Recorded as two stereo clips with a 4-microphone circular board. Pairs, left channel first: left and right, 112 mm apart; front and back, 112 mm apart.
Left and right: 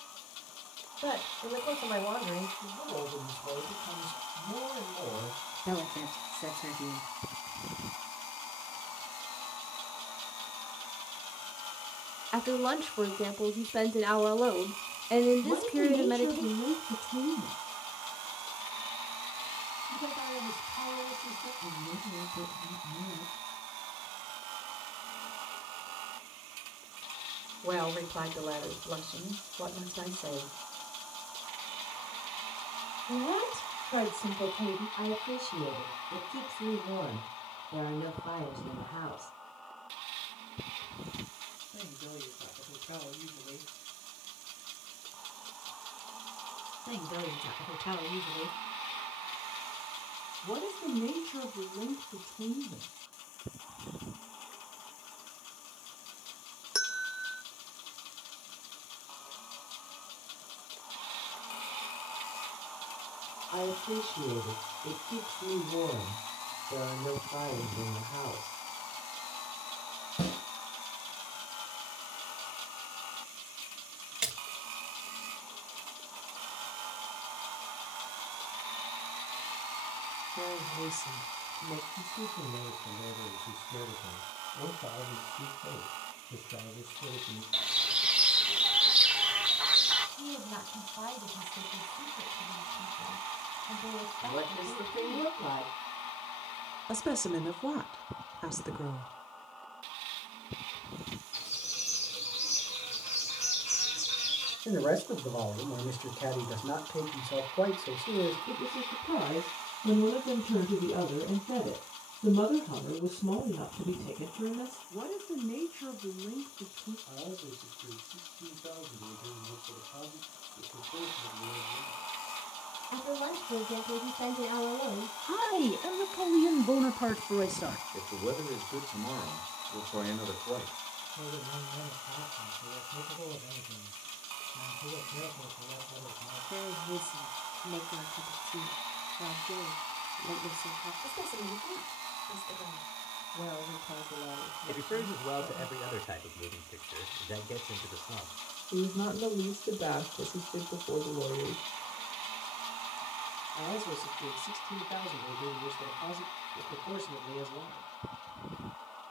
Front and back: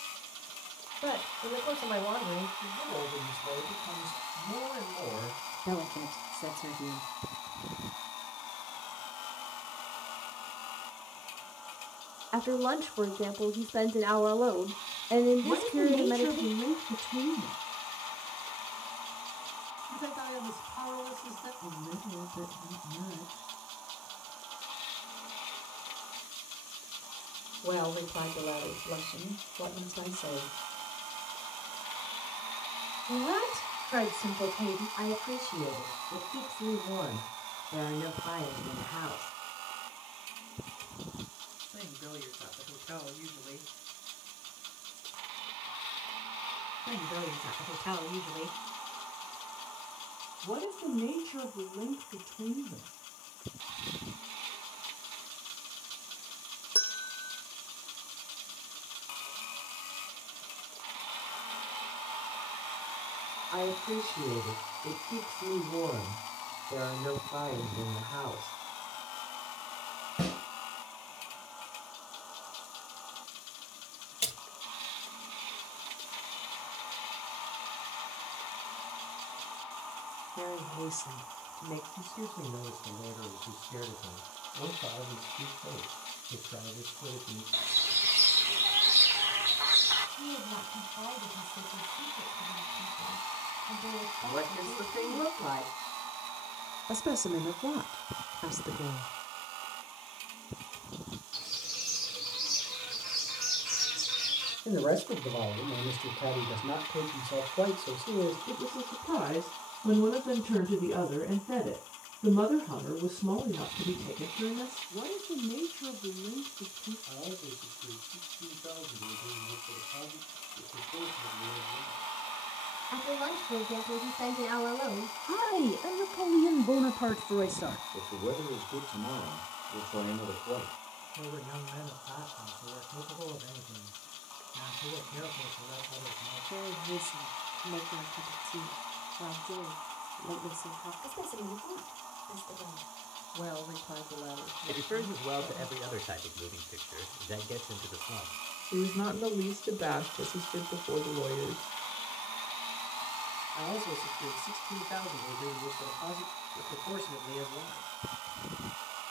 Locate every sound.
1.0 s a man speaking: 45° left, 2 m
2.6 s a man speaking: 60° left, 4.5 m
5.7 s a woman speaking: 15° left, 1.0 m
12.3 s a woman speaking: 170° right, 0.8 m
15.4 s a woman speaking: 90° left, 5 m
19.9 s a man speaking: 60° left, 4 m
21.6 s a woman speaking: 100° left, 3 m
27.6 s a woman speaking: 15° right, 2.5 m
33.1 s a woman speaking: 90° left, 2.5 m
35.0 s a woman speaking: 65° left, 5 m
41.7 s a woman speaking: 80° left, 6 m
46.9 s a woman speaking: 105° left, 2 m
50.4 s a woman speaking: 50° left, 3 m
56.8 s a bell: 5° right, 0.6 m
63.5 s a woman speaking: 70° left, 5 m
70.2 s a snare drum: 85° left, 3 m
74.2 s a splash: 5° right, 1.9 m
80.4 s a woman speaking: 45° left, 1.6 m
82.0 s a man speaking: 85° left, 4 m
87.5 s a bird: 155° right, 0.7 m
90.2 s a woman speaking: 30° left, 3 m
94.2 s a woman speaking: 75° left, 4.5 m
96.9 s a woman speaking: 170° left, 0.7 m
101.3 s a bird: 90° left, 4.5 m
104.7 s a man speaking: 40° left, 2 m
108.5 s a woman speaking: 90° left, 4.5 m
114.9 s a woman speaking: 35° left, 1.3 m
117.1 s a man speaking: 65° left, 3 m
122.9 s a woman speaking: 85° left, 4.5 m
125.2 s a woman speaking: 10° left, 0.6 m
127.9 s a man speaking: straight ahead, 2.0 m
131.2 s a man speaking: 85° left, 4.5 m
136.5 s a woman speaking: 40° right, 1.2 m
141.0 s a woman speaking: 30° left, 2.5 m
143.3 s a woman speaking: 60° left, 2 m
144.7 s a man speaking: 130° left, 0.8 m
148.7 s a woman speaking: 85° left, 1.3 m
153.6 s a man speaking: 70° left, 3.5 m